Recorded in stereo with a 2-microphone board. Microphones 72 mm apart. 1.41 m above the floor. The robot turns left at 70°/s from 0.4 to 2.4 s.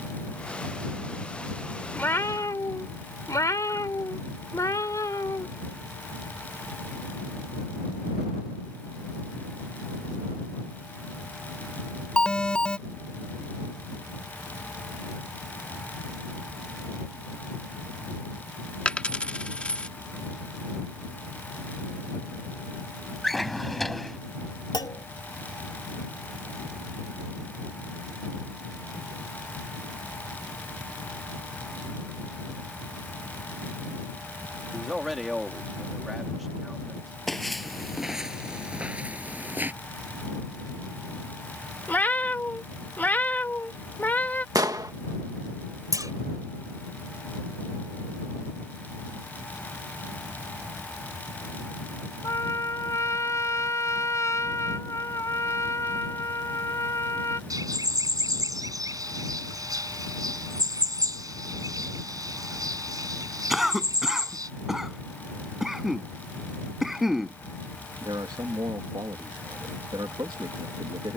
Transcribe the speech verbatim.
Meow, meow, meow. He's already old with a ravaged countenance. Meow, meow, meow. There are some moral qualities that are closely connected with it.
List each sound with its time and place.
1.9 s a cat meowing: 150° left; by 5.5 s 120° left
12.2 s an alarm: 10° left (ahead or behind)
18.9 s a dropped coin: 15° left (ahead or behind)
23.2 s a drawer: 5° left (ahead or behind)
24.7 s a clunk: 70° left (ahead or behind)
34.7 s a man speaking: 5° right (ahead or behind)
37.3 s footsteps: 5° left (ahead or behind); by 39.7 s 25° right (ahead or behind)
41.9 s a cat meowing: 25° left (ahead or behind)
44.5 s an explosion: 55° right (ahead or behind)
45.9 s a clunk: 50° right (ahead or behind)
52.2 s a trumpet: 45° left (ahead or behind)
57.5 s a bird: 55° right (ahead or behind)
63.5 s a cough: 5° right (ahead or behind)
68.0 s a man speaking: 80° right